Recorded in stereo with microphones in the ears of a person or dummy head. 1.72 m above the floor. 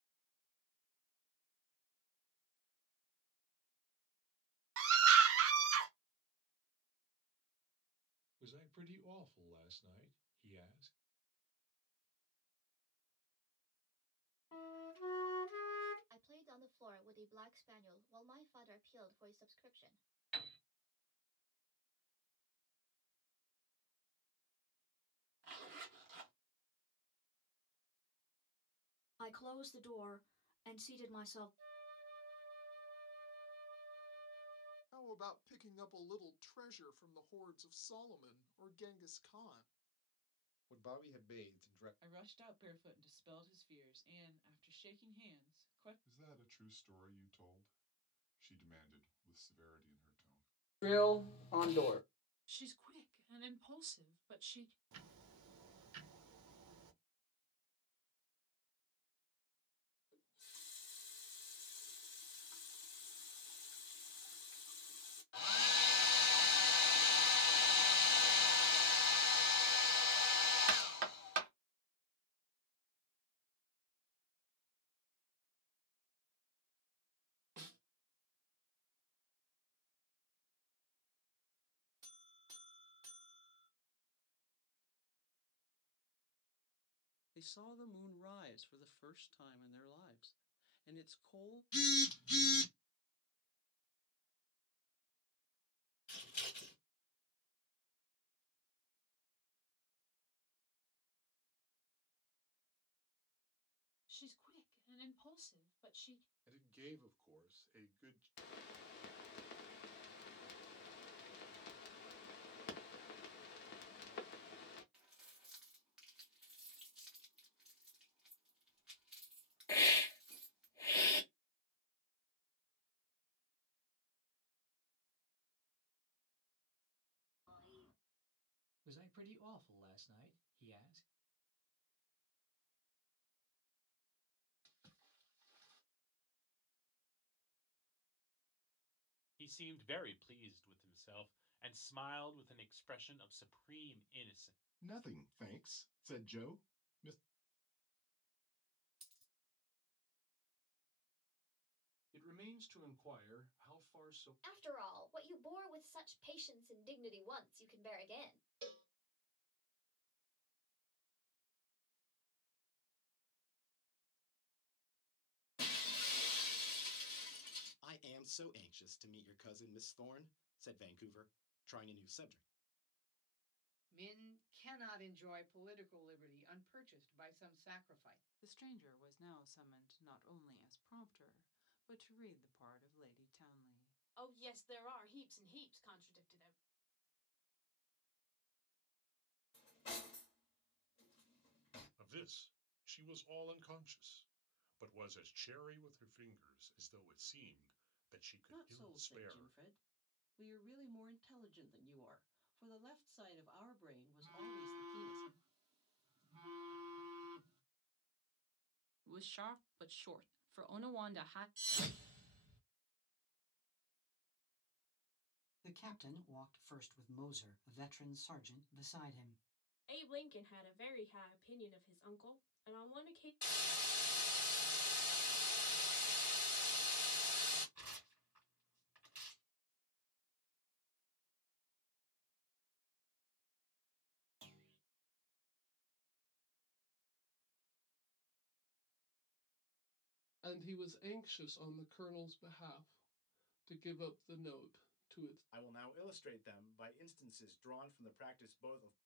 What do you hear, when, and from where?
4.8 s a scream: 75° right (ahead or behind), 0.6 m
8.4 s a man speaking: 30° right (ahead or behind), 1.0 m
14.5 s a flute: 25° left (ahead or behind), 1.6 m
16.1 s a woman speaking: 15° right (ahead or behind), 0.8 m
20.3 s a piano: 10° left (ahead or behind), 1.9 m
25.4 s a zipper: 40° right (ahead or behind), 1.5 m
29.2 s a woman speaking: 30° left (ahead or behind), 0.8 m
31.6 s a flute: 40° right (ahead or behind), 1.3 m
34.9 s a woman speaking: 70° left (ahead or behind), 0.6 m
40.7 s a man speaking: 65° left (ahead or behind), 0.6 m
42.0 s a woman speaking: 25° right (ahead or behind), 0.8 m
46.0 s a man speaking: 5° left (ahead or behind), 1.4 m
50.8 s a drill: 40° left (ahead or behind), 0.5 m
52.5 s a woman speaking: 55° right (ahead or behind), 0.9 m
54.9 s ticking: 75° right (ahead or behind), 0.6 m
60.1 s a running tap: 50° left (ahead or behind), 1.2 m
65.3 s a hair dryer: 60° left (ahead or behind), 1.0 m
70.7 s knocking: 35° right (ahead or behind), 0.8 m
77.6 s a snare drum: 30° right (ahead or behind), 1.2 m
82.0 s a buzzer: 15° right (ahead or behind), 0.9 m
87.3 s a woman speaking: 60° left (ahead or behind), 0.5 m
91.7 s a phone buzzing: 25° left (ahead or behind), 1.1 m
96.1 s scissors: 35° left (ahead or behind), 1.7 m
104.1 s a woman speaking: 20° left (ahead or behind), 1.1 m
106.5 s a man speaking: 5° right (ahead or behind), 0.7 m
108.4 s a pop: 50° left (ahead or behind), 0.5 m
114.9 s keys jangling: centre (ahead or behind), 0.6 m
119.7 s a hiss: 20° left (ahead or behind), 0.7 m
127.5 s a toilet flushing: centre (ahead or behind), 2 m
128.8 s a man speaking: 45° right (ahead or behind), 1.3 m
134.7 s a splash: 10° right (ahead or behind), 1.1 m
139.4 s a man speaking: 10° left (ahead or behind), 0.5 m
144.8 s a man speaking: 5° left (ahead or behind), 1.5 m
149.0 s a dropped coin: centre (ahead or behind), 1.0 m
152.1 s a man speaking: 10° right (ahead or behind), 1.0 m
154.4 s a woman speaking: centre (ahead or behind), 1.3 m
158.6 s a cowbell: 20° right (ahead or behind), 1.2 m
165.6 s breaking glass: 25° left (ahead or behind), 0.9 m
167.8 s a man speaking: 75° left (ahead or behind), 0.6 m
173.9 s a man speaking: 45° right (ahead or behind), 1.2 m
178.4 s a woman speaking: 70° left (ahead or behind), 0.6 m
184.2 s a woman speaking: 10° left (ahead or behind), 1.2 m
189.5 s cutlery clinking: 30° left (ahead or behind), 0.9 m
192.0 s a man speaking: 80° right, 0.6 m
198.5 s a woman speaking: centre (ahead or behind), 0.9 m
204.2 s a phone buzzing: 20° right (ahead or behind), 0.5 m
209.1 s a woman speaking: 50° right (ahead or behind), 0.5 m
211.6 s a thud: 30° right (ahead or behind), 2.0 m
215.6 s a man speaking: 15° left (ahead or behind), 1.3 m
219.9 s a woman speaking: 55° left (ahead or behind), 1.0 m
223.4 s a hiss: 20° left (ahead or behind), 1.2 m
227.8 s tearing paper: 5° right (ahead or behind), 2.0 m
234.4 s a clunk: 30° right (ahead or behind), 1.0 m
240.4 s a woman speaking: 20° left (ahead or behind), 0.5 m
245.5 s a man speaking: 45° left (ahead or behind), 0.7 m